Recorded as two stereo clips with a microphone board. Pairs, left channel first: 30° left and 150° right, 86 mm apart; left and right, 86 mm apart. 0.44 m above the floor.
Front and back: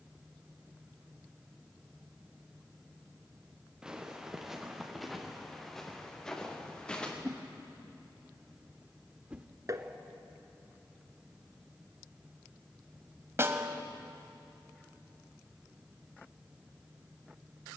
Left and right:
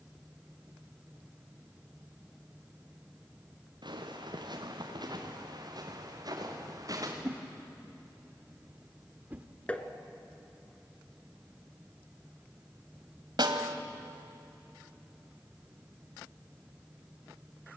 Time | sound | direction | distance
3.8 | footsteps | 70° right | 3.5 m
7.2 | a whoosh | 105° right | 1.0 m
9.7 | tapping | 165° left | 1.5 m
13.4 | a snare drum | 95° right | 1.7 m